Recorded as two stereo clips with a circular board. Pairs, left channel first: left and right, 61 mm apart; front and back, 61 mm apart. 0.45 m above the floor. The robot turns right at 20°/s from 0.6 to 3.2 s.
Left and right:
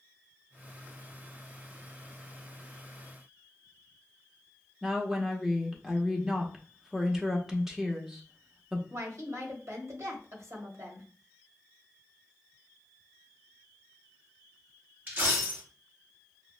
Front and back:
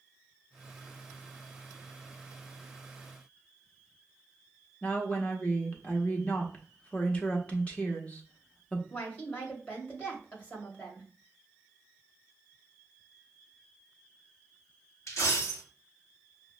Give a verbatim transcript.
Now, when I read, I read not for interrupting tears, but Why, he might have been the death of some of them.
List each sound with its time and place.
4.8 s a woman speaking: 15° right, 0.7 m
8.9 s a woman speaking: 60° right, 1.7 m
15.1 s a dropped coin: 30° right, 1.3 m